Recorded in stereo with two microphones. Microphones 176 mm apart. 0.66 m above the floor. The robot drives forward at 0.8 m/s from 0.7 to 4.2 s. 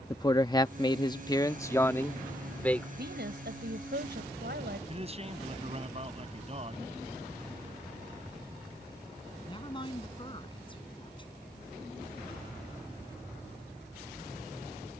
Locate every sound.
0.1 s a man speaking: 25° left (ahead or behind); by 2.9 s 10° left (ahead or behind)
3.0 s a woman speaking: 75° right (ahead or behind)
4.9 s a man speaking: 35° right (ahead or behind)
9.5 s a woman speaking: 30° left (ahead or behind)